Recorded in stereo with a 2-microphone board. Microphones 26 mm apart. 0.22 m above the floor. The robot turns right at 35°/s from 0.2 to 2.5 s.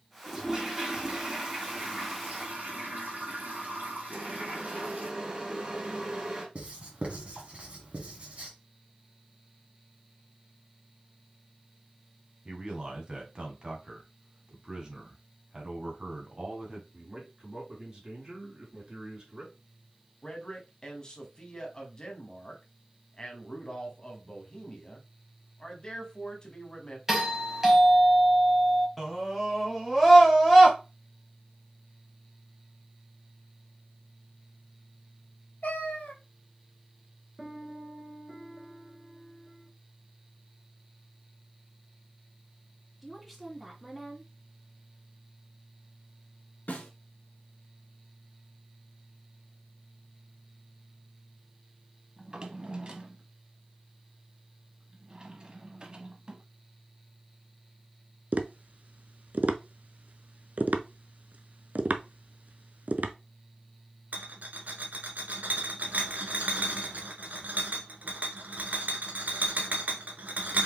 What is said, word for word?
He realized that Tung Tucker, the prisoner, had overheard all that had... We might come up against danger if my theory is correct. Frederick and Sophia of Denmark and Rudolph of Bohemia are therefore to be remembered. Oh! Do you understand that, my man?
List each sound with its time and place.
0.2 s a toilet flushing: 175° right, 2.5 m; by 5.1 s 95° right, 2.5 m
4.1 s boiling: 25° right (ahead or behind), 3 m
6.5 s writing: 45° right (ahead or behind), 1.9 m
12.4 s a man speaking: 30° right (ahead or behind), 1.8 m
16.9 s a man speaking: 25° right (ahead or behind), 3 m
20.2 s a man speaking: 30° left (ahead or behind), 1.4 m
27.1 s a doorbell: 15° right (ahead or behind), 1.7 m
29.0 s a scream: centre (ahead or behind), 1.2 m
35.6 s a cat meowing: 70° left (ahead or behind), 1.6 m
37.4 s a piano: 10° right (ahead or behind), 1.5 m
43.0 s a woman speaking: 5° right (ahead or behind), 2 m
46.7 s a snare drum: 75° left (ahead or behind), 1.5 m
52.2 s a drawer: 30° right (ahead or behind), 0.8 m
58.3 s tapping: 70° right (ahead or behind), 0.6 m
64.1 s a rattle: 75° right (ahead or behind), 1.2 m